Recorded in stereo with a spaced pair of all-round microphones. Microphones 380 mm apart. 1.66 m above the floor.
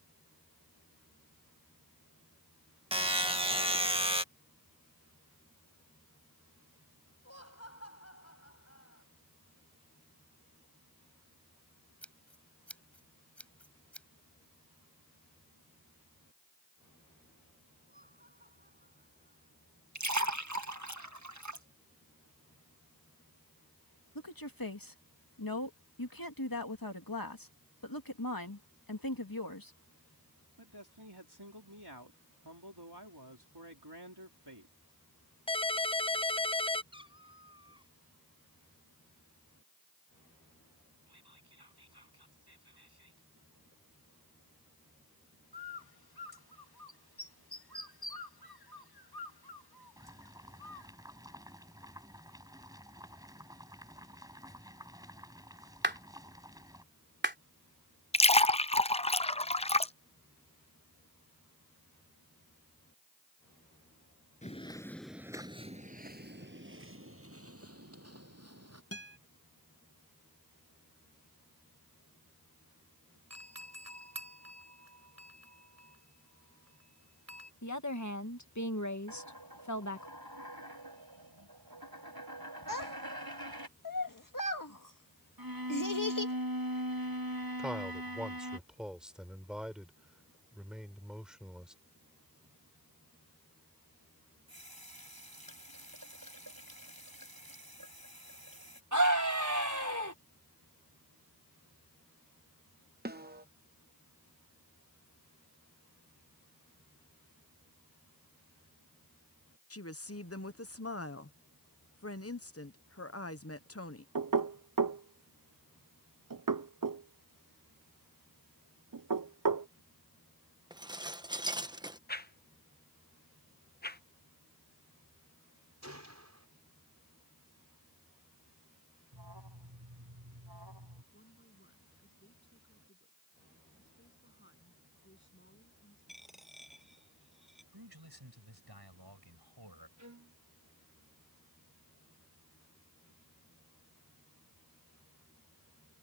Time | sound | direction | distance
2.9 | a buzzer | 15° right (ahead or behind) | ?
7.2 | laughter | 40° left (ahead or behind) | ?
12.0 | scissors | 5° left (ahead or behind) | ?
17.9 | laughter | 25° right (ahead or behind) | ?
19.9 | a splash | 50° right (ahead or behind) | ?
24.1 | a woman speaking | 65° left (ahead or behind) | ?
30.6 | a man speaking | 90° right | ?
35.5 | a ringtone | 15° left (ahead or behind) | ?
36.9 | a cat meowing | 15° right (ahead or behind) | ?
41.1 | whispering | 80° right | ?
45.5 | a bird | 70° left (ahead or behind) | ?
50.0 | boiling | 10° right (ahead or behind) | ?
55.8 | a clap | 25° right (ahead or behind) | ?
58.1 | a splash | 15° left (ahead or behind) | ?
64.4 | footsteps | 20° left (ahead or behind) | ?
68.9 | a guitar | 40° left (ahead or behind) | ?
73.3 | a doorbell | 45° right (ahead or behind) | ?
77.6 | a woman speaking | 45° left (ahead or behind) | ?
79.1 | a dropped coin | 75° right (ahead or behind) | ?
82.7 | a child speaking | 55° left (ahead or behind) | ?
85.4 | a violin | 65° right (ahead or behind) | ?
87.6 | a man speaking | centre (ahead or behind) | ?
94.5 | a running tap | 70° right (ahead or behind) | ?
98.9 | a scream | 50° right (ahead or behind) | ?
103.0 | a snare drum | 25° right (ahead or behind) | ?
109.7 | a woman speaking | 40° left (ahead or behind) | ?
114.2 | knocking | 60° right (ahead or behind) | ?
120.7 | dishes clattering | 10° right (ahead or behind) | ?
122.1 | a whoosh | 25° left (ahead or behind) | ?
125.8 | a gunshot | 45° right (ahead or behind) | ?
129.1 | an alarm | 85° right | ?
131.1 | a woman speaking | 30° left (ahead or behind) | ?
136.1 | a dropped coin | centre (ahead or behind) | ?
137.7 | a man speaking | 80° right | ?
140.0 | a violin | 45° right (ahead or behind) | ?